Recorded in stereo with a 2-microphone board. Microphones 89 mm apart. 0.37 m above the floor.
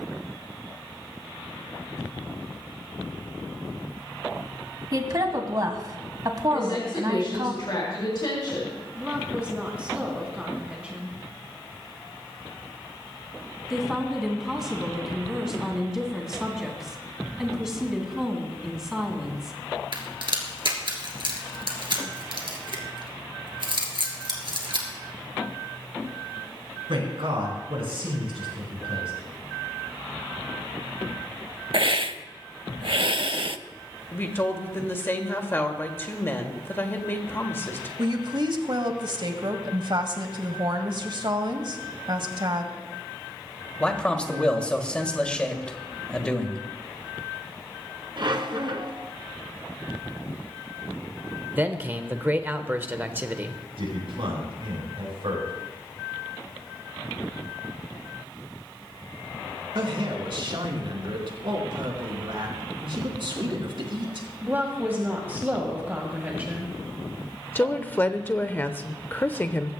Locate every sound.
4.9 s a woman speaking: 45° right (ahead or behind), 2 m
6.5 s a woman speaking: 60° left (ahead or behind), 3 m
8.9 s a woman speaking: 15° right (ahead or behind), 3 m
13.7 s a woman speaking: 5° right (ahead or behind), 3 m
19.9 s a crack: 65° right (ahead or behind), 2.5 m
26.9 s a man speaking: 75° right (ahead or behind), 5.5 m
31.7 s a hiss: 70° right (ahead or behind), 0.5 m
34.1 s a woman speaking: 25° left (ahead or behind), 1.5 m
38.0 s a woman speaking: 60° right (ahead or behind), 1.7 m
43.8 s a man speaking: 10° left (ahead or behind), 1.7 m
48.2 s a squeak: 60° right (ahead or behind), 1.5 m
51.5 s a man speaking: 20° right (ahead or behind), 0.9 m
53.8 s a man speaking: 75° right (ahead or behind), 6 m
59.8 s a man speaking: 65° right (ahead or behind), 3.5 m
64.4 s a woman speaking: 25° right (ahead or behind), 2 m
67.5 s a woman speaking: 20° left (ahead or behind), 0.8 m